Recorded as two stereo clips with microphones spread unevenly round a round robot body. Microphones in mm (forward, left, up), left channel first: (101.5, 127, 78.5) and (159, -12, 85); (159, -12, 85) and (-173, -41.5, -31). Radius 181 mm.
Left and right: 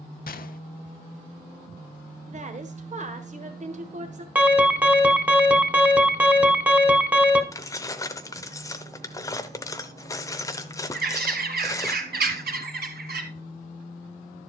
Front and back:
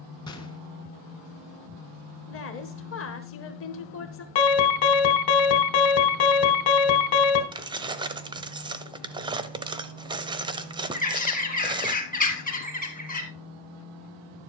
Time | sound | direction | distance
0.2 | a gunshot | 85° left | 0.6 m
2.3 | a woman speaking | 55° right | 1.3 m
4.3 | an alarm | 10° left | 2.5 m
7.5 | keys jangling | 160° left | 0.6 m
10.9 | a bird | 65° right | 1.5 m